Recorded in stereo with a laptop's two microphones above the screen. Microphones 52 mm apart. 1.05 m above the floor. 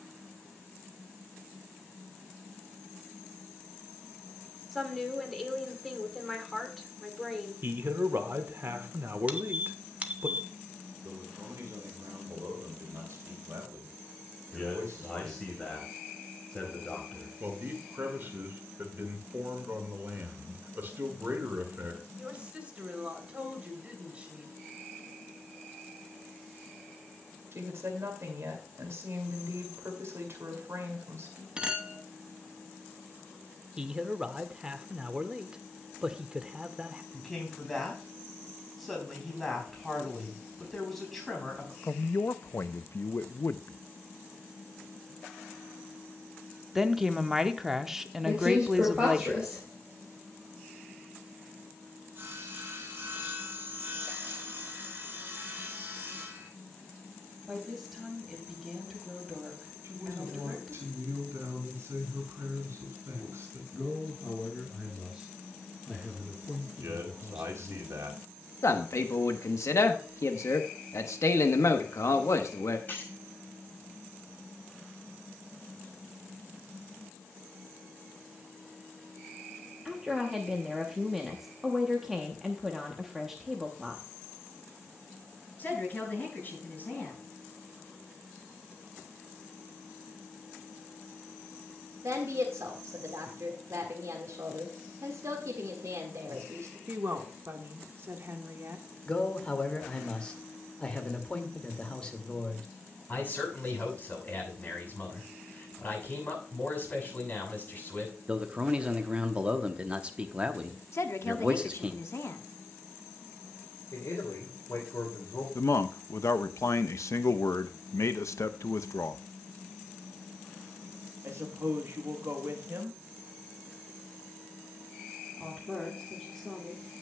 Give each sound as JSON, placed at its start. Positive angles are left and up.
{"t": 4.7, "sound": "a woman speaking", "side_deg": 0, "distance_m": 3.0}
{"t": 7.6, "sound": "a man speaking", "side_deg": -50, "distance_m": 1.1}
{"t": 9.3, "sound": "a squeak", "side_deg": -30, "distance_m": 1.1}
{"t": 11.0, "sound": "a man speaking", "side_deg": -60, "distance_m": 3.5}
{"t": 14.5, "sound": "a man speaking", "side_deg": 15, "distance_m": 2.0}
{"t": 17.4, "sound": "a man speaking", "side_deg": -45, "distance_m": 1.6}
{"t": 22.2, "sound": "a woman speaking", "side_deg": -25, "distance_m": 3.0}
{"t": 27.5, "sound": "a woman speaking", "side_deg": -60, "distance_m": 2.5}
{"t": 31.6, "sound": "a clink", "side_deg": -20, "distance_m": 1.1}
{"t": 33.8, "sound": "a man speaking", "side_deg": -15, "distance_m": 0.9}
{"t": 37.1, "sound": "a man speaking", "side_deg": 5, "distance_m": 3.5}
{"t": 41.8, "sound": "a man speaking", "side_deg": 50, "distance_m": 0.6}
{"t": 46.8, "sound": "a woman speaking", "side_deg": -10, "distance_m": 0.8}
{"t": 48.2, "sound": "a woman speaking", "side_deg": -20, "distance_m": 4.0}
{"t": 52.1, "sound": "sawing", "side_deg": -45, "distance_m": 3.0}
{"t": 57.5, "sound": "a woman speaking", "side_deg": -5, "distance_m": 2.5}
{"t": 59.8, "sound": "a woman speaking", "side_deg": -60, "distance_m": 4.0}
{"t": 63.7, "sound": "a man speaking", "side_deg": -10, "distance_m": 6.5}
{"t": 66.8, "sound": "a man speaking", "side_deg": -70, "distance_m": 2.5}
{"t": 68.6, "sound": "a man speaking", "side_deg": 70, "distance_m": 1.0}
{"t": 72.9, "sound": "keys jangling", "side_deg": 35, "distance_m": 5.5}
{"t": 79.8, "sound": "a woman speaking", "side_deg": -10, "distance_m": 0.8}
{"t": 85.6, "sound": "a woman speaking", "side_deg": 35, "distance_m": 7.5}
{"t": 92.0, "sound": "a woman speaking", "side_deg": -70, "distance_m": 1.8}
{"t": 96.9, "sound": "a woman speaking", "side_deg": -50, "distance_m": 1.4}
{"t": 99.1, "sound": "a man speaking", "side_deg": 20, "distance_m": 2.5}
{"t": 103.1, "sound": "a man speaking", "side_deg": 35, "distance_m": 7.0}
{"t": 108.3, "sound": "a man speaking", "side_deg": -25, "distance_m": 0.8}
{"t": 110.9, "sound": "a woman speaking", "side_deg": 65, "distance_m": 1.2}
{"t": 113.9, "sound": "a man speaking", "side_deg": 65, "distance_m": 2.5}
{"t": 115.5, "sound": "a man speaking", "side_deg": 70, "distance_m": 0.7}
{"t": 121.2, "sound": "a woman speaking", "side_deg": -55, "distance_m": 1.2}
{"t": 125.4, "sound": "a woman speaking", "side_deg": 5, "distance_m": 2.0}